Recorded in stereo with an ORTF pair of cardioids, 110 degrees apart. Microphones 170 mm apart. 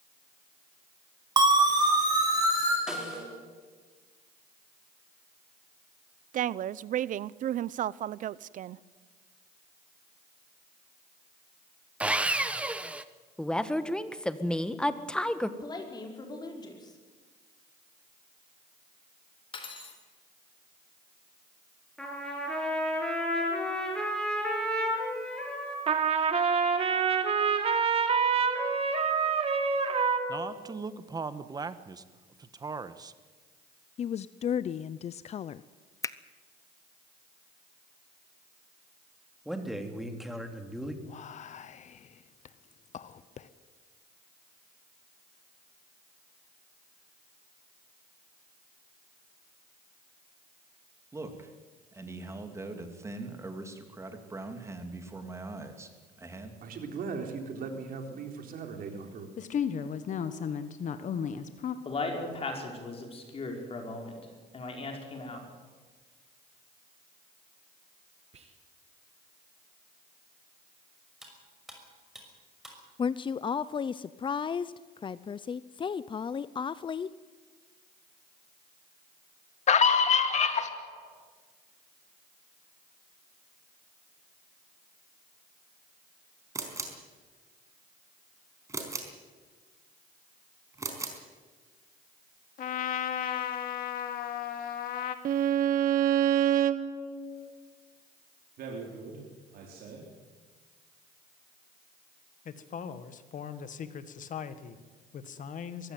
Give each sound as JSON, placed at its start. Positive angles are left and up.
{"t": 1.4, "sound": "a siren", "azimuth_deg": -25, "distance_m": 9.5}
{"t": 2.9, "sound": "a snare drum", "azimuth_deg": -5, "distance_m": 4.0}
{"t": 6.3, "sound": "a woman speaking", "azimuth_deg": -55, "distance_m": 0.7}
{"t": 12.0, "sound": "sawing", "azimuth_deg": -10, "distance_m": 1.0}
{"t": 13.4, "sound": "a woman speaking", "azimuth_deg": 5, "distance_m": 1.5}
{"t": 15.6, "sound": "a woman speaking", "azimuth_deg": 25, "distance_m": 4.5}
{"t": 19.5, "sound": "cutlery clinking", "azimuth_deg": 30, "distance_m": 3.5}
{"t": 22.0, "sound": "a trumpet", "azimuth_deg": 5, "distance_m": 6.0}
{"t": 25.9, "sound": "a trumpet", "azimuth_deg": -40, "distance_m": 2.5}
{"t": 30.3, "sound": "a man speaking", "azimuth_deg": -25, "distance_m": 1.3}
{"t": 34.0, "sound": "a woman speaking", "azimuth_deg": 40, "distance_m": 0.5}
{"t": 36.0, "sound": "a finger snap", "azimuth_deg": 20, "distance_m": 0.8}
{"t": 39.5, "sound": "a man speaking", "azimuth_deg": 0, "distance_m": 3.0}
{"t": 41.0, "sound": "whispering", "azimuth_deg": 45, "distance_m": 0.9}
{"t": 51.1, "sound": "a man speaking", "azimuth_deg": -15, "distance_m": 3.0}
{"t": 56.6, "sound": "a man speaking", "azimuth_deg": -60, "distance_m": 4.0}
{"t": 59.4, "sound": "a woman speaking", "azimuth_deg": 50, "distance_m": 1.3}
{"t": 61.9, "sound": "a man speaking", "azimuth_deg": 35, "distance_m": 5.0}
{"t": 68.3, "sound": "whispering", "azimuth_deg": -40, "distance_m": 1.7}
{"t": 71.2, "sound": "cutlery clinking", "azimuth_deg": 0, "distance_m": 6.0}
{"t": 73.0, "sound": "a woman speaking", "azimuth_deg": 30, "distance_m": 0.6}
{"t": 79.7, "sound": "a scream", "azimuth_deg": 45, "distance_m": 2.5}
{"t": 86.5, "sound": "a camera shutter", "azimuth_deg": -20, "distance_m": 4.5}
{"t": 92.6, "sound": "a trumpet", "azimuth_deg": 60, "distance_m": 2.0}
{"t": 95.2, "sound": "a violin", "azimuth_deg": -60, "distance_m": 1.2}
{"t": 98.6, "sound": "a man speaking", "azimuth_deg": -70, "distance_m": 4.0}
{"t": 102.5, "sound": "a man speaking", "azimuth_deg": 50, "distance_m": 1.7}